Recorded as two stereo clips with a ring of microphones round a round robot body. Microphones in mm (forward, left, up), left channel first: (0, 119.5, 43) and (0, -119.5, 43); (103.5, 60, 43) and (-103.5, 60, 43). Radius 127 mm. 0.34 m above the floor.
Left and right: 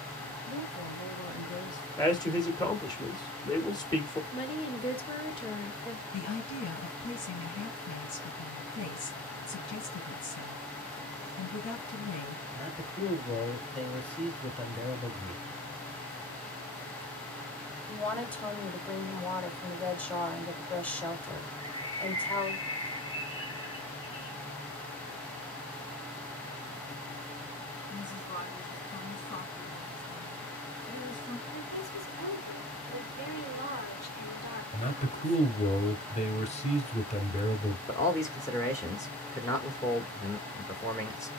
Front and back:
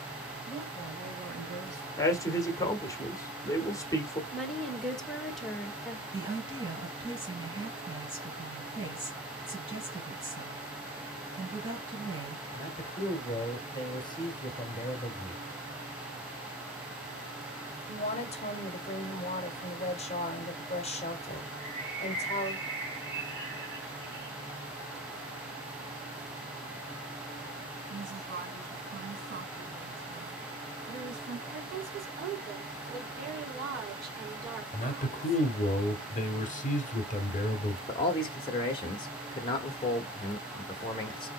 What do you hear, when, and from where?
0.5 s a woman speaking: 120° left, 3 m; by 1.9 s 150° left, 3 m
2.0 s a man speaking: 50° left, 1.3 m
4.3 s a woman speaking: 85° left, 1.2 m
6.1 s a woman speaking: 115° left, 4 m
12.5 s a man speaking: 15° left, 1.4 m
17.9 s a woman speaking: 10° left, 1.2 m
21.6 s a bird: 160° left, 2.5 m
27.9 s a woman speaking: 150° left, 3.5 m
31.5 s a woman speaking: 135° left, 3.5 m
34.7 s a man speaking: 40° left, 1.1 m
37.9 s a man speaking: 30° left, 0.9 m